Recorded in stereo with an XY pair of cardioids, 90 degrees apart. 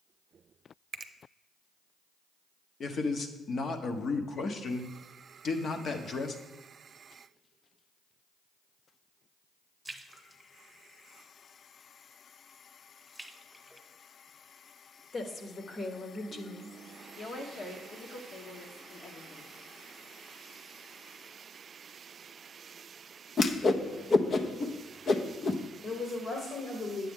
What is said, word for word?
If it is not a rude question, did not that dress... This was the cradle of your genius. The only fairy physical faithfulness in everything. There was a rustling of the leaves.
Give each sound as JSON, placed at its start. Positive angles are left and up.
{"t": 0.9, "sound": "a finger snap", "azimuth_deg": -55, "distance_m": 0.7}
{"t": 2.8, "sound": "a man speaking", "azimuth_deg": 55, "distance_m": 1.2}
{"t": 9.8, "sound": "a splash", "azimuth_deg": -15, "distance_m": 1.5}
{"t": 15.1, "sound": "a woman speaking", "azimuth_deg": 45, "distance_m": 1.4}
{"t": 17.2, "sound": "a woman speaking", "azimuth_deg": 65, "distance_m": 1.4}
{"t": 23.4, "sound": "a whoosh", "azimuth_deg": 50, "distance_m": 0.9}
{"t": 25.8, "sound": "a woman speaking", "azimuth_deg": 60, "distance_m": 1.6}